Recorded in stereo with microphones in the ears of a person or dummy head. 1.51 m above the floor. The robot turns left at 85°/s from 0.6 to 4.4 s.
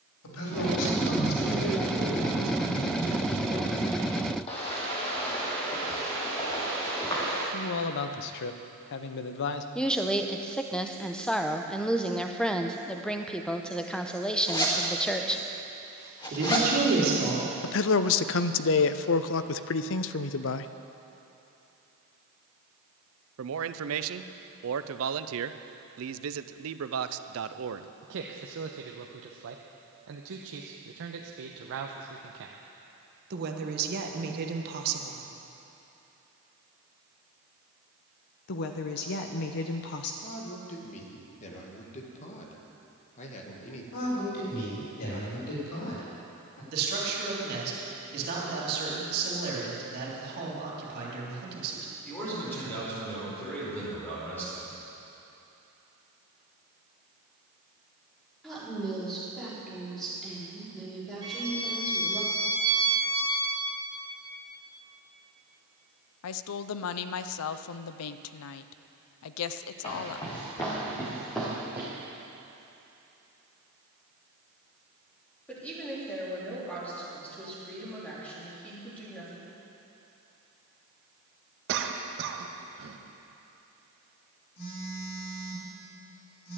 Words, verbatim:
I know all about this trip, having been advised. Usually, it's sickness and sorrow and losing their friends that bring people to the consolations of the church. It isn't Julia's fault. A peddler was to come today at four o'clock with pretty things for me to buy. For more information or to volunteer, please visit LibriVox dot org. Kip facilitated Laputa's flight, and the two chiefs returned at speed to rouse the sleeping camp. The weather as yet made it impossible. The weather as yet made it impossible. Pod looked at me, and I looked at Pod. I hadn't any... Pod looked at me, and I looked at Pod. The structure of the nest is not without a certain similarity to that of the home occupied during the hunting season. The oarsmen turned out to know very little about resting. Cotton mills, factories, and manufacturing plants with rough... I stole the money myself from the bank tonight. I guess it's all up. But even if there were no obstacles to his freedom of action, he could do nothing.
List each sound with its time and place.
0.2 s a man speaking: 95° left, 3 m; by 3.8 s straight behind, 3 m
4.5 s footsteps: 35° left (ahead or behind), 2.5 m; by 7.4 s 25° left (ahead or behind), 5.5 m
7.5 s a man speaking: 60° left (ahead or behind), 0.7 m
9.8 s a woman speaking: 5° left (ahead or behind), 0.8 m
14.5 s a zipper: 25° left (ahead or behind), 1.7 m
16.3 s a woman speaking: 50° right (ahead or behind), 3 m
17.6 s a man speaking: 60° left (ahead or behind), 0.6 m
23.4 s a man speaking: 70° right (ahead or behind), 0.6 m
28.0 s a man speaking: 65° right (ahead or behind), 0.9 m
33.3 s a woman speaking: 50° right (ahead or behind), 1.4 m
38.5 s a woman speaking: 55° left (ahead or behind), 0.7 m
40.2 s a man speaking: 40° left (ahead or behind), 1.9 m
43.9 s a man speaking: 80° left, 5.5 m
46.7 s a man speaking: 55° right (ahead or behind), 3.5 m
52.0 s a man speaking: 10° left (ahead or behind), 5 m
58.4 s a woman speaking: 5° left (ahead or behind), 4 m
61.2 s a violin: 25° right (ahead or behind), 1.8 m
66.2 s a woman speaking: 85° left, 0.5 m
69.8 s footsteps: 35° left (ahead or behind), 4.5 m; by 71.9 s 10° right (ahead or behind), 4 m
75.5 s a woman speaking: 10° left (ahead or behind), 4 m
81.7 s a cough: 65° right (ahead or behind), 1.2 m
84.6 s a phone buzzing: 55° left (ahead or behind), 3 m